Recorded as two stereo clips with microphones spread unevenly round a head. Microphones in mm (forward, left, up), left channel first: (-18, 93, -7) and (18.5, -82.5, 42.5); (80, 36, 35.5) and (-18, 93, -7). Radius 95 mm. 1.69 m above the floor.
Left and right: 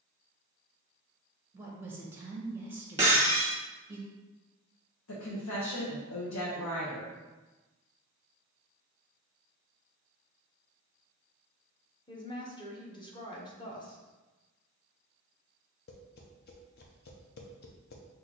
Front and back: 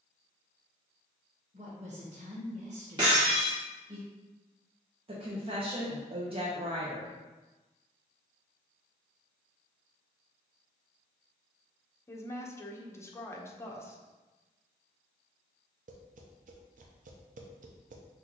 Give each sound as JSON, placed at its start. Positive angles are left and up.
{"t": 1.5, "sound": "a woman speaking", "azimuth_deg": -155, "distance_m": 1.1}
{"t": 3.0, "sound": "breaking glass", "azimuth_deg": -135, "distance_m": 1.4}
{"t": 5.1, "sound": "a woman speaking", "azimuth_deg": 110, "distance_m": 1.1}
{"t": 12.1, "sound": "a woman speaking", "azimuth_deg": 30, "distance_m": 1.0}
{"t": 15.9, "sound": "tapping", "azimuth_deg": 145, "distance_m": 0.6}